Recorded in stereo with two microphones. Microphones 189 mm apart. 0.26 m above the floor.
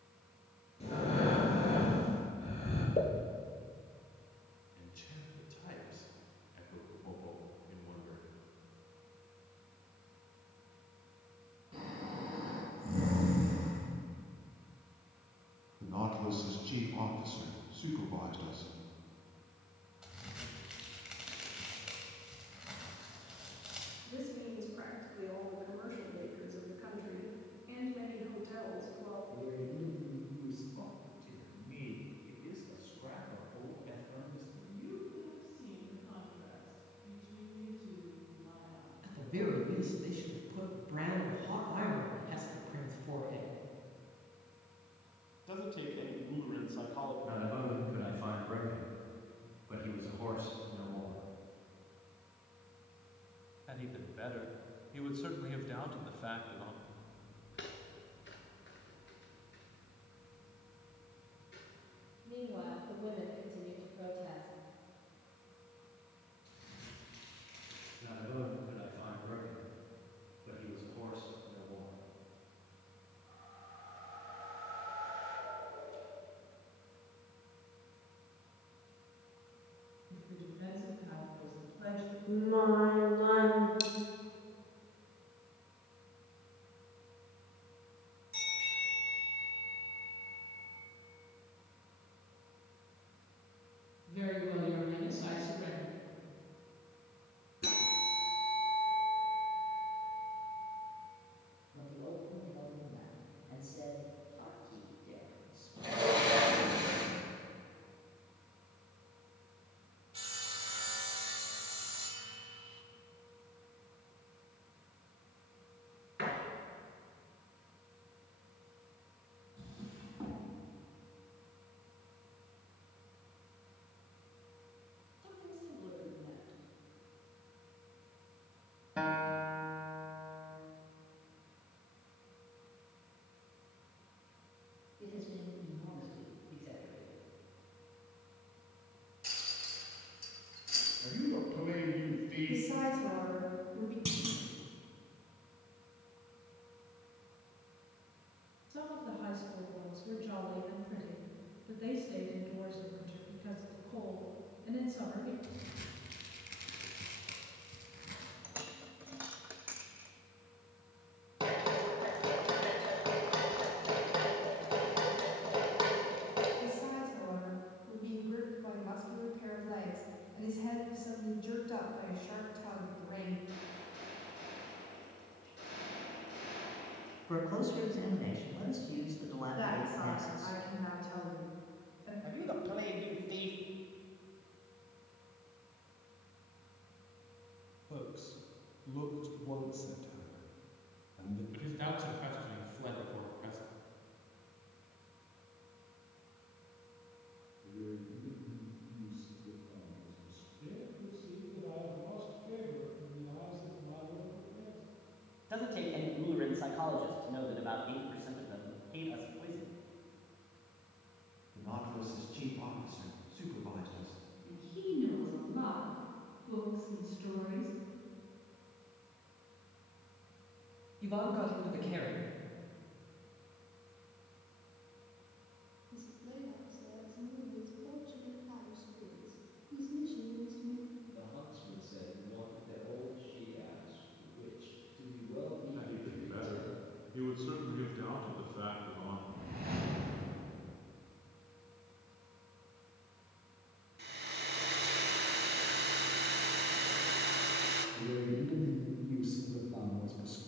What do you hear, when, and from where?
0.8 s breathing: 35° left (ahead or behind), 1.8 m
3.0 s a pop: 40° left (ahead or behind), 1.3 m
4.8 s a man speaking: 50° left (ahead or behind), 1.7 m
11.7 s snoring: 30° right (ahead or behind), 2.5 m
15.8 s a man speaking: 25° right (ahead or behind), 1.7 m
20.0 s a crack: 5° right (ahead or behind), 1.4 m
24.1 s a woman speaking: 15° right (ahead or behind), 3 m
29.3 s a man speaking: centre (ahead or behind), 4 m
30.8 s a man speaking: 45° left (ahead or behind), 2.5 m
34.5 s a woman speaking: 5° left (ahead or behind), 3 m
39.0 s a woman speaking: 50° right (ahead or behind), 2 m
45.5 s a man speaking: 30° left (ahead or behind), 1.4 m
47.2 s a man speaking: 10° right (ahead or behind), 2.5 m
53.7 s a man speaking: 5° left (ahead or behind), 1.0 m
56.8 s footsteps: 75° left (ahead or behind), 0.8 m; by 62.1 s 65° left (ahead or behind), 3.5 m
62.2 s a woman speaking: 25° right (ahead or behind), 2.5 m
66.5 s a crack: 60° left (ahead or behind), 3.5 m
68.0 s a man speaking: 45° right (ahead or behind), 2.5 m
73.3 s a whoosh: 20° left (ahead or behind), 3.5 m
80.1 s a woman speaking: 65° right (ahead or behind), 3 m
82.3 s singing: 60° left (ahead or behind), 2 m
83.8 s a dropped coin: 25° left (ahead or behind), 0.5 m
88.3 s a bell: 50° right (ahead or behind), 3.5 m
94.1 s a woman speaking: 35° left (ahead or behind), 3 m
97.6 s a bell: 60° left (ahead or behind), 1.7 m
101.7 s a man speaking: 55° left (ahead or behind), 2.5 m
105.8 s a sliding door: 25° right (ahead or behind), 1.6 m
110.1 s sawing: 30° right (ahead or behind), 0.8 m
116.2 s a door slam: 65° right (ahead or behind), 2 m
119.6 s a drawer: 20° right (ahead or behind), 4 m
125.2 s a woman speaking: 30° right (ahead or behind), 2.0 m
129.0 s a guitar: 5° right (ahead or behind), 1.0 m
135.0 s a man speaking: 5° left (ahead or behind), 3.5 m
139.2 s a rattle: 50° right (ahead or behind), 1.2 m
141.0 s a man speaking: 55° right (ahead or behind), 2.5 m
142.5 s a woman speaking: 40° right (ahead or behind), 2.5 m
144.1 s a clunk: 35° right (ahead or behind), 0.9 m
148.7 s a woman speaking: 60° right (ahead or behind), 2.5 m
155.4 s a crack: 65° right (ahead or behind), 1.0 m
158.4 s a dropped coin: 10° right (ahead or behind), 0.7 m
161.4 s dripping: 25° right (ahead or behind), 1.4 m
166.6 s a woman speaking: 25° left (ahead or behind), 2 m
173.5 s a gunshot: 70° left (ahead or behind), 3.5 m
177.3 s a man speaking: 20° left (ahead or behind), 1.9 m
179.6 s a woman speaking: 25° left (ahead or behind), 2.5 m
182.2 s a man speaking: 25° right (ahead or behind), 1.0 m
187.9 s a man speaking: 30° left (ahead or behind), 1.1 m
191.5 s a man speaking: 55° right (ahead or behind), 1.5 m
197.6 s a man speaking: 15° left (ahead or behind), 3.5 m
200.6 s a man speaking: 55° right (ahead or behind), 3 m
205.5 s a man speaking: 10° right (ahead or behind), 1.3 m
211.6 s a man speaking: 10° right (ahead or behind), 1.5 m
214.4 s a woman speaking: 55° left (ahead or behind), 3 m
221.0 s a man speaking: centre (ahead or behind), 1.7 m
225.9 s a woman speaking: 25° right (ahead or behind), 2 m
231.1 s a man speaking: 60° left (ahead or behind), 3 m
235.8 s a man speaking: 25° right (ahead or behind), 2 m
239.3 s a whoosh: 50° right (ahead or behind), 0.8 m
244.0 s a hair dryer: 60° right (ahead or behind), 0.6 m
248.0 s a man speaking: 5° left (ahead or behind), 1.8 m